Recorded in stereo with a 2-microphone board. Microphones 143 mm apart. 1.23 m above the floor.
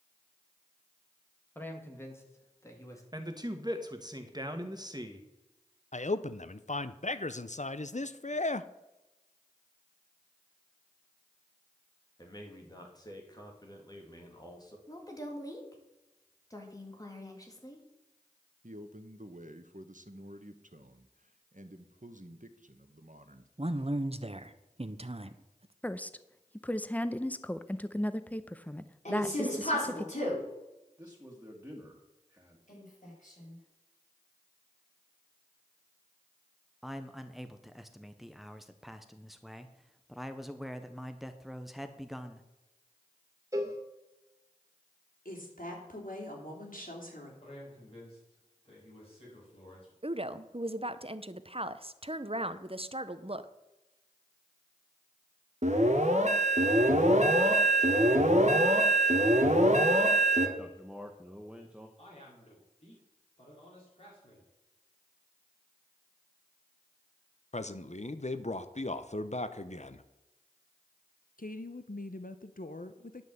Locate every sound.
1.6 s a man speaking: 15° left (ahead or behind), 1.8 m; by 3.0 s 20° left (ahead or behind), 2.5 m
3.1 s a man speaking: 30° right (ahead or behind), 1.3 m
5.9 s a man speaking: 55° left (ahead or behind), 0.6 m
12.2 s a man speaking: 30° left (ahead or behind), 2 m
14.9 s a woman speaking: 25° left (ahead or behind), 2 m
18.6 s a man speaking: 65° right (ahead or behind), 1.0 m
23.6 s a man speaking: 45° right (ahead or behind), 0.6 m
25.8 s a woman speaking: 10° left (ahead or behind), 0.6 m
29.1 s a woman speaking: 55° left (ahead or behind), 4.5 m
31.0 s a man speaking: 10° right (ahead or behind), 1.8 m
32.7 s a woman speaking: 65° left (ahead or behind), 7 m
36.8 s a man speaking: centre (ahead or behind), 0.7 m
43.5 s a cowbell: 20° right (ahead or behind), 1.9 m
45.2 s a woman speaking: 75° left (ahead or behind), 3 m
47.4 s a man speaking: 40° left (ahead or behind), 5 m
50.0 s a woman speaking: 40° right (ahead or behind), 0.6 m
55.6 s an alarm: 55° right (ahead or behind), 1.4 m
60.6 s a man speaking: 5° right (ahead or behind), 0.9 m
62.0 s a man speaking: 45° left (ahead or behind), 2.5 m
67.5 s a man speaking: 55° left (ahead or behind), 0.7 m
71.4 s a woman speaking: 75° left (ahead or behind), 0.6 m